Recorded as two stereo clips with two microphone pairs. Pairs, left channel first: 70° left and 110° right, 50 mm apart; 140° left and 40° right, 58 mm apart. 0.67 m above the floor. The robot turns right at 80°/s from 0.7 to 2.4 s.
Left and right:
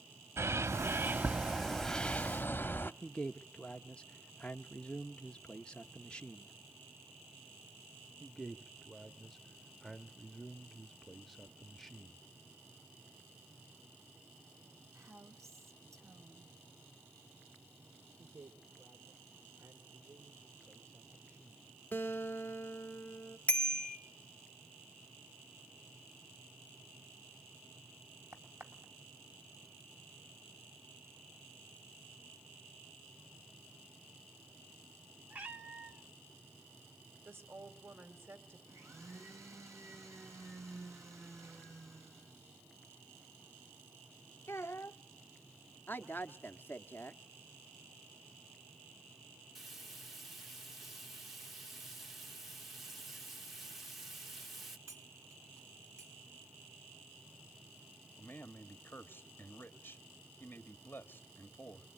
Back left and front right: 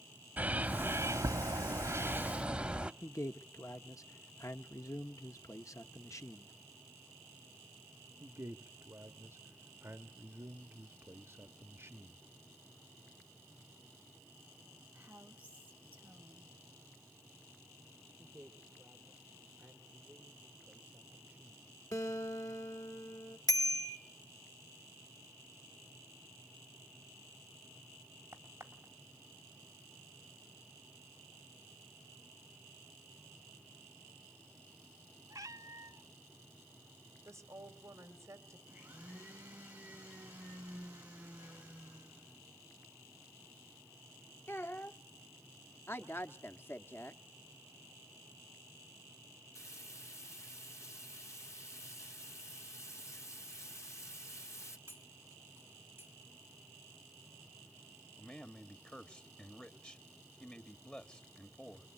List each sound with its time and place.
0.4 s a bird: 105° right, 0.8 m; by 2.9 s 35° left, 0.8 m
3.0 s a man speaking: 140° left, 1.1 m
8.2 s a man speaking: 20° right, 0.9 m
14.9 s a woman speaking: 105° right, 4 m
18.2 s a man speaking: 105° right, 3 m
21.9 s a guitar: 125° left, 2.5 m
23.5 s a bicycle bell: 135° left, 2 m
28.3 s a crack: 85° right, 4 m
35.3 s a cat meowing: 55° right, 1.1 m
37.2 s a woman speaking: 75° right, 3 m
38.7 s a blender: 105° right, 6.5 m
44.5 s a child speaking: 95° left, 1.0 m
45.9 s a woman speaking: 105° left, 1.1 m
49.5 s frying: 165° left, 2.5 m
54.9 s cutlery clinking: 90° right, 4.5 m
58.2 s a man speaking: 85° left, 1.4 m